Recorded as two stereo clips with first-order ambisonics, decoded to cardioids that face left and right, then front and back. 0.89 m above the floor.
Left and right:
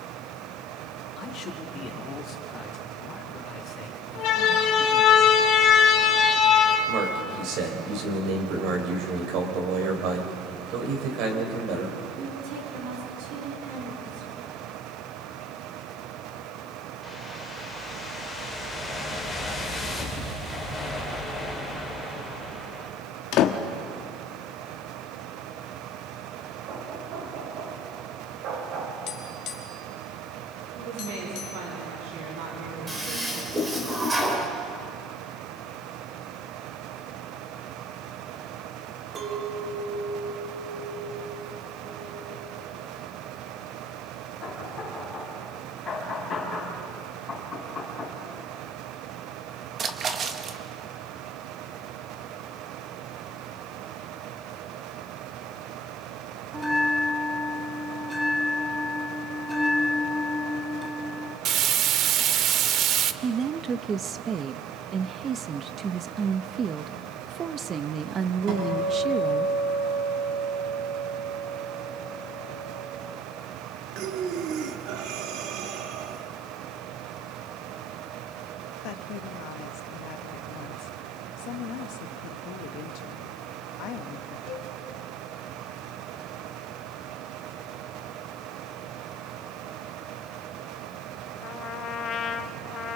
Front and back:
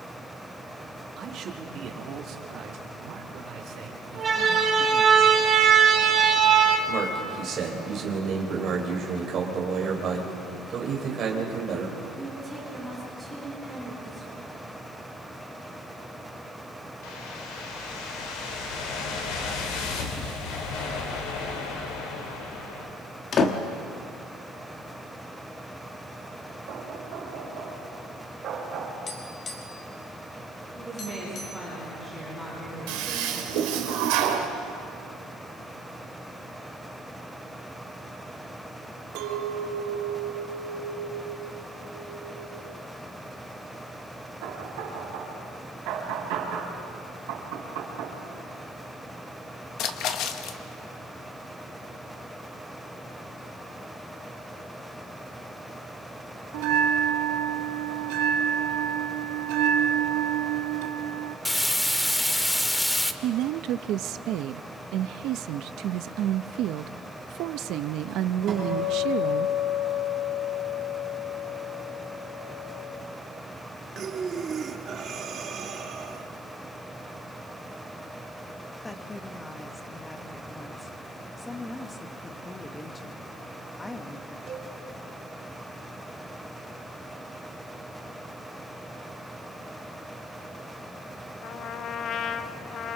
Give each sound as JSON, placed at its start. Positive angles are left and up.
{"t": 1.2, "sound": "a man speaking", "azimuth_deg": 135, "distance_m": 1.9}
{"t": 4.2, "sound": "a siren", "azimuth_deg": 105, "distance_m": 4.5}
{"t": 6.9, "sound": "a man speaking", "azimuth_deg": -125, "distance_m": 3.5}
{"t": 12.2, "sound": "a woman speaking", "azimuth_deg": -90, "distance_m": 8.5}
{"t": 17.0, "sound": "a whoosh", "azimuth_deg": 10, "distance_m": 3.5}
{"t": 23.3, "sound": "a door slam", "azimuth_deg": 60, "distance_m": 1.2}
{"t": 26.7, "sound": "knocking", "azimuth_deg": -130, "distance_m": 4.0}
{"t": 29.1, "sound": "tapping", "azimuth_deg": 60, "distance_m": 2.5}
{"t": 30.8, "sound": "a woman speaking", "azimuth_deg": -85, "distance_m": 9.0}
{"t": 32.9, "sound": "a toilet flushing", "azimuth_deg": -170, "distance_m": 2.5}
{"t": 39.1, "sound": "a clink", "azimuth_deg": -160, "distance_m": 1.7}
{"t": 44.4, "sound": "knocking", "azimuth_deg": 155, "distance_m": 4.5}
{"t": 49.8, "sound": "a splash", "azimuth_deg": -30, "distance_m": 1.0}
{"t": 56.5, "sound": "a bell", "azimuth_deg": 180, "distance_m": 1.2}
{"t": 61.5, "sound": "frying", "azimuth_deg": -85, "distance_m": 0.6}
{"t": 63.2, "sound": "a woman speaking", "azimuth_deg": -150, "distance_m": 0.5}
{"t": 68.5, "sound": "a guitar", "azimuth_deg": -120, "distance_m": 8.0}
{"t": 74.0, "sound": "breathing", "azimuth_deg": -120, "distance_m": 1.2}
{"t": 78.8, "sound": "a woman speaking", "azimuth_deg": 80, "distance_m": 1.1}
{"t": 84.5, "sound": "a cowbell", "azimuth_deg": 120, "distance_m": 2.0}
{"t": 91.4, "sound": "a trumpet", "azimuth_deg": 45, "distance_m": 0.8}